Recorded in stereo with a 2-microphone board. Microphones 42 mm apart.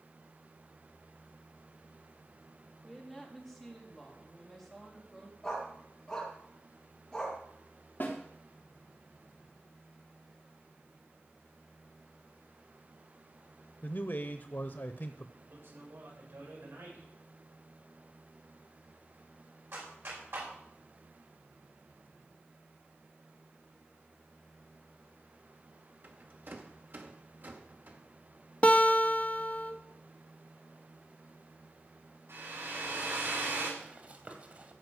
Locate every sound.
2.8 s a woman speaking: centre (ahead or behind), 3.5 m
5.4 s a dog barking: 10° left (ahead or behind), 3.5 m
8.0 s a snare drum: 45° left (ahead or behind), 4 m
13.8 s a man speaking: 65° left (ahead or behind), 0.8 m
15.4 s a man speaking: 85° right, 7 m
19.7 s a clap: 60° right (ahead or behind), 5.5 m
26.0 s a rattle: 45° right (ahead or behind), 1.8 m
28.6 s a guitar: 30° left (ahead or behind), 1.2 m
32.3 s a hair dryer: 80° right, 8 m
33.8 s running footsteps: 35° right (ahead or behind), 1.9 m